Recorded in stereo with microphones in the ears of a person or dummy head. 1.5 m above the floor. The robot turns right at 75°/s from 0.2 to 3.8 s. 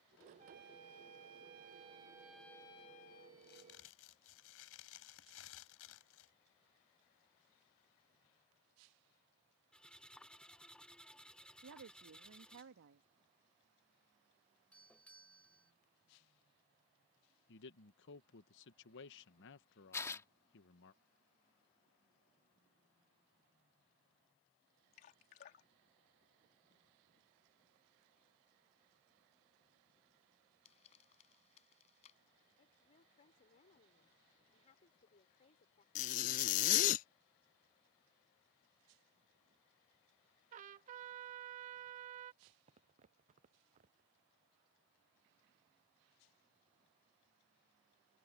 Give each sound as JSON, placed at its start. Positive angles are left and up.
{"t": 0.4, "sound": "a trumpet", "azimuth_deg": -145}
{"t": 3.4, "sound": "a crack", "side_deg": 55}
{"t": 9.7, "sound": "cutlery clinking", "side_deg": 5}
{"t": 11.6, "sound": "a woman speaking", "side_deg": -60}
{"t": 14.7, "sound": "a doorbell", "side_deg": 10}
{"t": 17.5, "sound": "a man speaking", "side_deg": 75}
{"t": 19.9, "sound": "tearing paper", "side_deg": 20}
{"t": 24.9, "sound": "dripping", "side_deg": 40}
{"t": 30.6, "sound": "frying", "side_deg": 40}
{"t": 32.6, "sound": "a woman speaking", "side_deg": 35}
{"t": 36.0, "sound": "a zipper", "side_deg": 50}
{"t": 40.5, "sound": "a trumpet", "side_deg": -40}
{"t": 42.4, "sound": "footsteps", "side_deg": -35}